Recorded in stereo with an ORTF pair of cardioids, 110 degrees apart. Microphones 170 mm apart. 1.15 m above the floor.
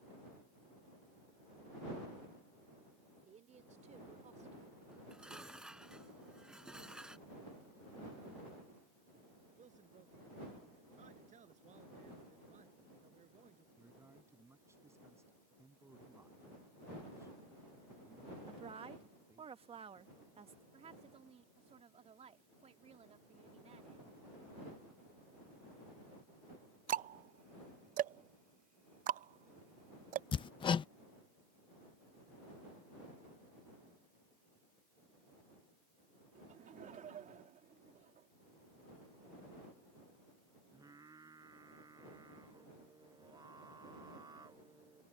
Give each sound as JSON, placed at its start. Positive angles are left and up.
{"t": 3.2, "sound": "a woman speaking", "azimuth_deg": -45}
{"t": 4.9, "sound": "dishes clattering", "azimuth_deg": -5}
{"t": 9.6, "sound": "a man speaking", "azimuth_deg": -45}
{"t": 13.8, "sound": "a man speaking", "azimuth_deg": -15}
{"t": 18.5, "sound": "a woman speaking", "azimuth_deg": -35}
{"t": 20.7, "sound": "a woman speaking", "azimuth_deg": -40}
{"t": 26.9, "sound": "ticking", "azimuth_deg": -50}
{"t": 30.3, "sound": "hammering", "azimuth_deg": 30}
{"t": 36.4, "sound": "laughter", "azimuth_deg": -50}
{"t": 40.7, "sound": "singing", "azimuth_deg": -25}